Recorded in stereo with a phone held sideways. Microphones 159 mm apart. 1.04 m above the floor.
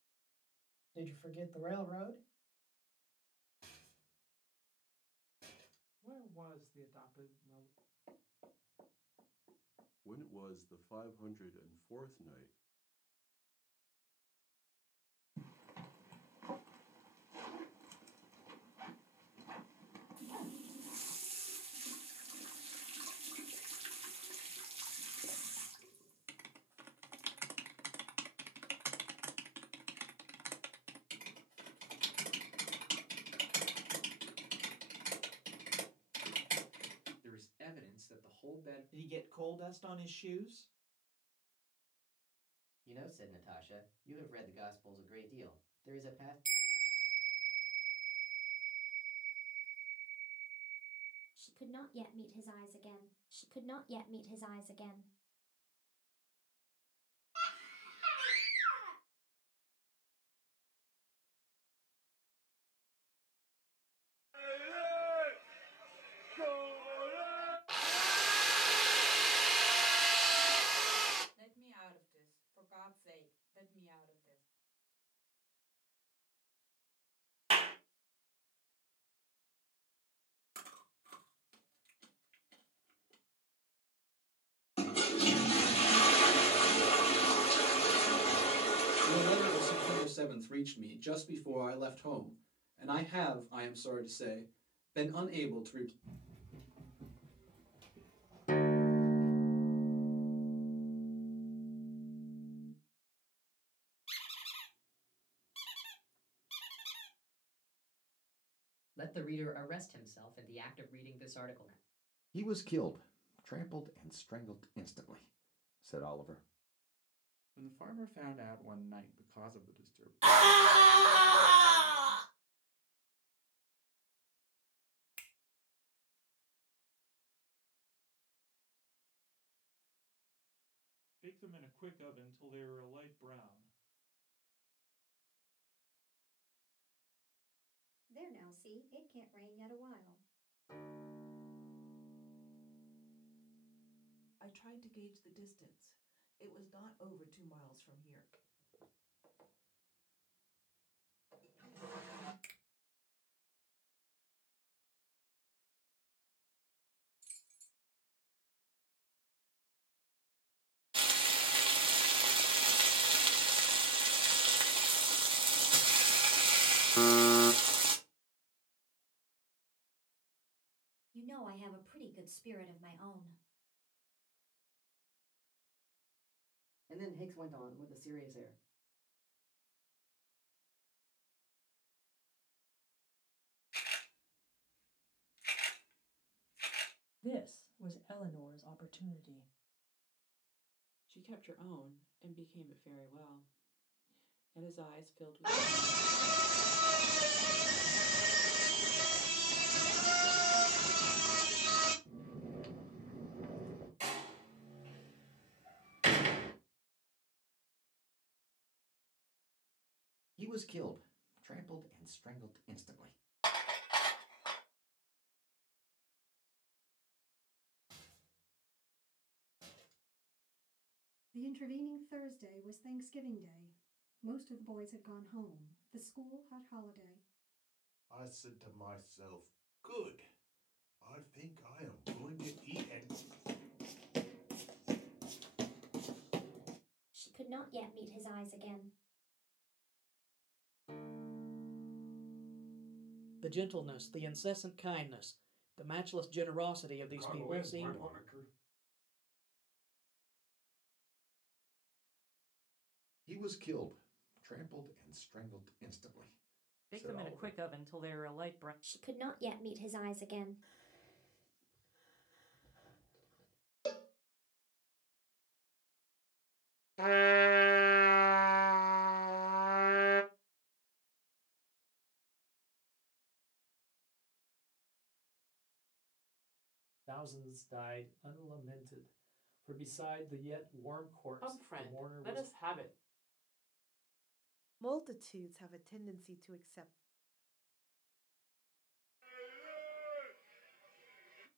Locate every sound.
0.9 s a man speaking: 40° left (ahead or behind), 1.9 m
3.6 s a rattle: 70° right (ahead or behind), 2 m
6.0 s a woman speaking: 20° right (ahead or behind), 1.9 m
7.8 s knocking: 70° right (ahead or behind), 2 m
10.1 s a man speaking: 20° left (ahead or behind), 0.7 m
15.4 s a zipper: 20° right (ahead or behind), 1.2 m
20.2 s a running tap: 40° right (ahead or behind), 0.9 m
26.3 s writing: 15° right (ahead or behind), 0.5 m
31.1 s writing: 60° right (ahead or behind), 2 m
37.2 s a man speaking: 65° right (ahead or behind), 2.0 m
38.9 s a man speaking: 45° right (ahead or behind), 1.7 m
42.9 s a man speaking: 45° right (ahead or behind), 2.5 m
46.5 s a bell: 50° right (ahead or behind), 0.8 m
51.4 s a woman speaking: 35° left (ahead or behind), 1.1 m
53.3 s a woman speaking: 30° left (ahead or behind), 0.8 m
57.4 s a scream: 45° right (ahead or behind), 1.7 m
64.3 s singing: 20° right (ahead or behind), 0.5 m
67.7 s a drill: centre (ahead or behind), 0.7 m
71.4 s a woman speaking: 70° right (ahead or behind), 2 m
77.5 s a clap: 40° right (ahead or behind), 1.1 m
80.5 s chewing: 75° right (ahead or behind), 1.9 m
84.8 s a toilet flushing: 40° left (ahead or behind), 0.8 m
89.0 s a man speaking: 70° right (ahead or behind), 2 m
96.0 s running footsteps: 40° right (ahead or behind), 3 m; by 99.3 s centre (ahead or behind), 1.1 m
98.5 s a guitar: 55° left (ahead or behind), 0.5 m
104.1 s a squeak: 40° left (ahead or behind), 0.8 m
109.0 s a man speaking: 55° left (ahead or behind), 1.5 m
112.3 s a man speaking: 35° left (ahead or behind), 0.5 m
117.6 s a man speaking: 65° right (ahead or behind), 0.9 m
120.2 s a scream: 45° right (ahead or behind), 1.5 m
125.2 s a finger snap: 10° right (ahead or behind), 0.6 m
131.2 s a man speaking: 50° right (ahead or behind), 1.6 m
138.1 s a woman speaking: 75° right (ahead or behind), 2 m
140.7 s a guitar: 20° left (ahead or behind), 1.5 m
144.4 s a woman speaking: 50° left (ahead or behind), 1.3 m
148.3 s a toilet flushing: 15° right (ahead or behind), 1.0 m
152.4 s a finger snap: 60° right (ahead or behind), 0.8 m
157.2 s keys jangling: 50° right (ahead or behind), 2.5 m
160.9 s frying: 35° right (ahead or behind), 0.7 m
167.0 s a buzzer: 20° left (ahead or behind), 0.6 m
171.1 s a woman speaking: 80° right, 2 m
176.9 s a man speaking: 25° right (ahead or behind), 1.6 m
183.7 s a camera shutter: 80° left, 0.8 m
187.2 s a woman speaking: 30° left (ahead or behind), 1.1 m
191.1 s a woman speaking: 35° left (ahead or behind), 1.3 m
195.4 s a scream: 35° right (ahead or behind), 1.1 m
202.1 s snoring: 65° right (ahead or behind), 1.7 m
204.0 s a door slam: 50° right (ahead or behind), 2.5 m
210.4 s a man speaking: 35° right (ahead or behind), 1.6 m
213.4 s dishes clattering: 30° left (ahead or behind), 1.0 m
217.9 s a rattle: 30° right (ahead or behind), 2 m
221.3 s a woman speaking: 65° right (ahead or behind), 1.7 m
228.1 s a man speaking: 45° right (ahead or behind), 2.5 m
232.1 s footsteps: 40° left (ahead or behind), 1.4 m; by 236.8 s 50° right (ahead or behind), 1.6 m
237.1 s a woman speaking: 45° right (ahead or behind), 2.5 m
240.9 s a guitar: 35° left (ahead or behind), 0.8 m
243.4 s a man speaking: 35° right (ahead or behind), 0.7 m
247.1 s a man speaking: 65° right (ahead or behind), 2 m
253.3 s a man speaking: 70° right (ahead or behind), 1.8 m
256.9 s a man speaking: 15° right (ahead or behind), 0.7 m
258.8 s a woman speaking: 55° right (ahead or behind), 0.9 m
260.6 s whispering: 20° left (ahead or behind), 1.5 m
263.9 s a cowbell: 25° left (ahead or behind), 0.8 m
267.0 s a trumpet: 75° left (ahead or behind), 0.7 m
277.1 s a man speaking: 45° right (ahead or behind), 2.5 m
281.4 s a woman speaking: 10° right (ahead or behind), 1.7 m
284.8 s a woman speaking: 5° left (ahead or behind), 0.6 m
289.2 s singing: 60° right (ahead or behind), 0.7 m